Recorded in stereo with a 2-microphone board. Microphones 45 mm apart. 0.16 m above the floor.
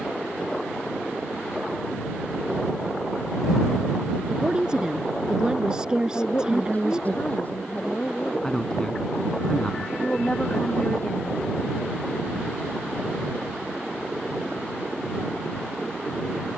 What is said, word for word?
According to them, the blood was scarce ten hours old. I don't care. I'm not. You will never come here again.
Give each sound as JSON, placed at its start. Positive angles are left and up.
{"t": 4.3, "sound": "a woman speaking", "side_deg": -15}
{"t": 6.1, "sound": "a woman speaking", "side_deg": 35}
{"t": 8.4, "sound": "a man speaking", "side_deg": 15}
{"t": 10.0, "sound": "a woman speaking", "side_deg": 25}